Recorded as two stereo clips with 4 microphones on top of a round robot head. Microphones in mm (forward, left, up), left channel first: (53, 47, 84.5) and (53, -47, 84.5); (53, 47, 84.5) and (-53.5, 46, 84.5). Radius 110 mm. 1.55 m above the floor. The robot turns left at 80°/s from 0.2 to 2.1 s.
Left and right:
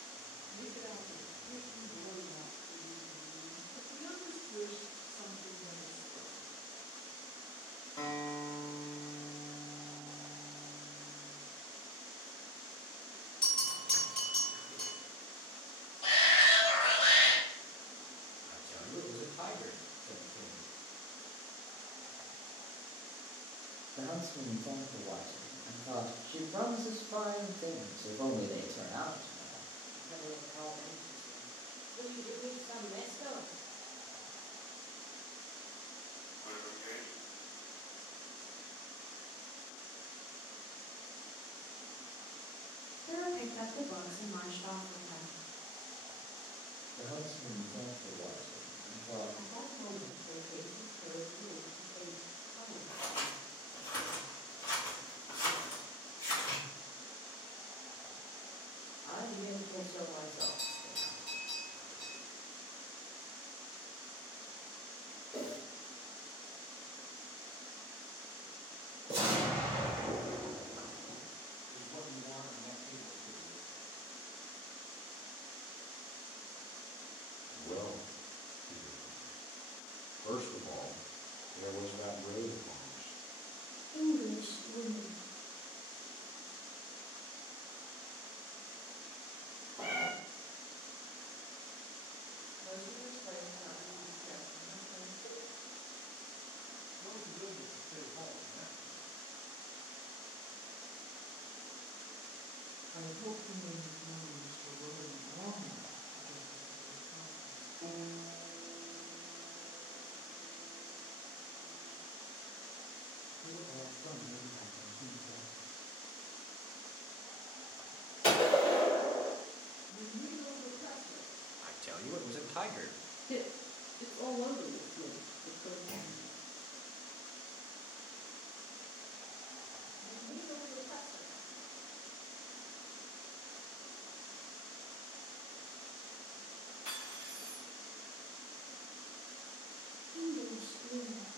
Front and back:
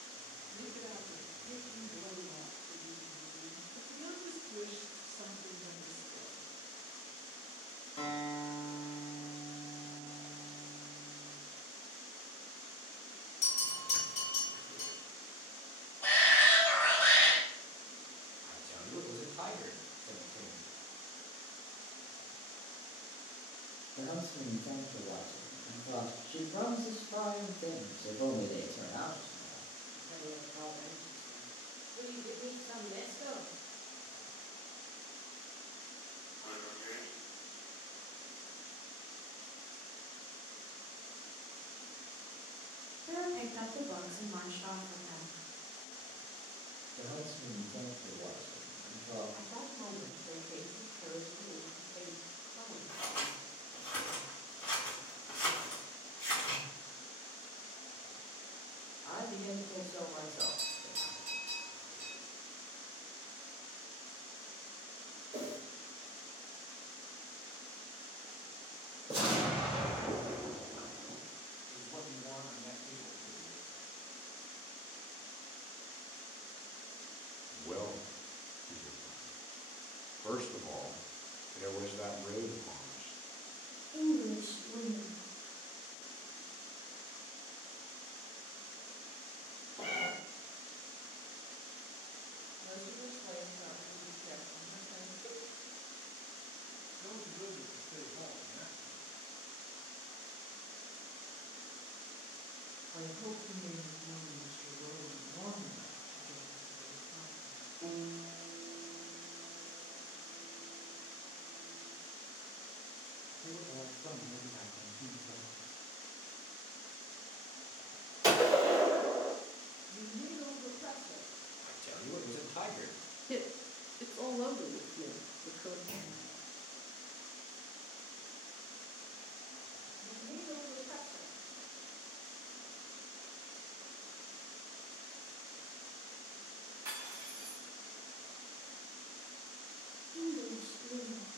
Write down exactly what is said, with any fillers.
literally taking role of to be honest, wish something in this world. The huntsman thanked her wisely and thought, she promises fine things, if only they turn out. Will you give me some mesto? Sarah picked up the books and marched off with them. The huntsman thanked her wisely and thought, at that moment their faces turned to a color. I begin to think so myself. Is what you want on that table. Well, first of all, there was that road upon us. English women. I hope you may have known Mister Rowland long enough to get into this You need all the pressure. I tell you, it was a tiger. It, it's all over with you, the coat. You need all the pressure. English women.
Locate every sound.
0.5 s a woman speaking: 140° right, 1.8 m; by 3.7 s 95° left, 1.8 m
3.8 s a woman speaking: 165° left, 0.9 m
8.0 s a guitar: 35° left, 0.9 m
13.4 s a bell: 10° left, 1.5 m
16.0 s a shout: 70° left, 1.3 m
18.4 s a man speaking: 125° left, 1.7 m
24.0 s a man speaking: 35° right, 0.8 m
29.9 s a man speaking: 170° right, 0.8 m
36.4 s a man speaking: 50° left, 1.7 m
43.0 s a woman speaking: 115° left, 1.4 m
47.0 s a man speaking: 160° left, 0.9 m
49.3 s a woman speaking: 70° left, 1.4 m
52.9 s scissors: 65° left, 1.7 m
59.0 s a woman speaking: 70° left, 1.6 m
60.4 s a bell: 175° left, 1.1 m
65.3 s a whoosh: 170° left, 1.2 m
69.1 s an explosion: 110° right, 1.3 m
71.7 s a man speaking: 70° left, 1.3 m
77.5 s a man speaking: 85° left, 0.8 m
83.9 s a woman speaking: 115° left, 1.3 m
89.8 s a cat meowing: 40° right, 0.8 m
92.6 s a woman speaking: 165° left, 0.8 m
95.2 s a cowbell: 85° left, 2 m
97.0 s a man speaking: 160° right, 1.2 m
102.9 s a woman speaking: 115° right, 0.6 m
107.8 s a piano: 100° right, 1.5 m
113.4 s a man speaking: 65° left, 0.9 m
118.2 s a gunshot: 125° left, 2 m
119.9 s a woman speaking: 105° left, 0.7 m
121.6 s a man speaking: 10° right, 0.6 m
123.3 s a woman speaking: 90° left, 0.6 m
125.9 s a clunk: 175° left, 1.2 m
130.0 s a woman speaking: 95° left, 2 m
136.8 s cutlery clinking: 130° left, 1.0 m
140.1 s a woman speaking: 95° right, 0.9 m